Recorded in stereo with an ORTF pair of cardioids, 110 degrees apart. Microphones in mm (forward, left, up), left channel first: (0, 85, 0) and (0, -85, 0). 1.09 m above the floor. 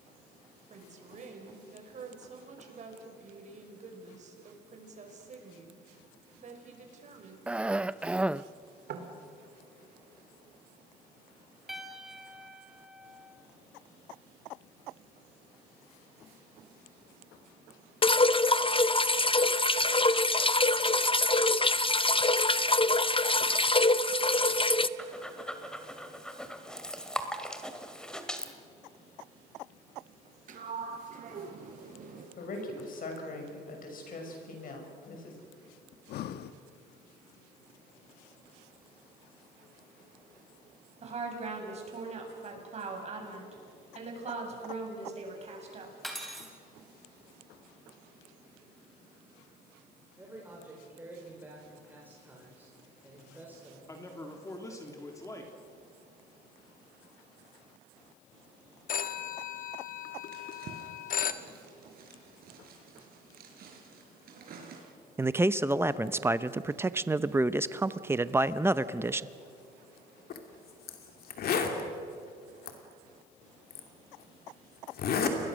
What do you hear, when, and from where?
0.7 s a woman speaking: 45° right, 5.5 m
7.5 s a cough: 5° right, 0.5 m
8.9 s knocking: 65° right, 3.5 m
11.7 s a piano: straight ahead, 2.5 m
18.0 s dripping: 30° left, 0.6 m
25.0 s breathing: 5° left, 2 m
30.5 s a sliding door: 50° right, 3.5 m
32.4 s a woman speaking: 50° left, 6.5 m
35.9 s breathing: 70° left, 1.1 m
41.0 s a woman speaking: 40° right, 7 m
46.0 s cutlery clinking: straight ahead, 4 m
50.2 s a man speaking: 10° right, 4.5 m
53.9 s a man speaking: 20° left, 3 m
58.9 s a phone ringing: 50° left, 1.3 m
60.3 s a drawer: 60° right, 5.5 m
65.2 s a man speaking: 15° right, 0.7 m
70.3 s a zipper: 60° left, 2.5 m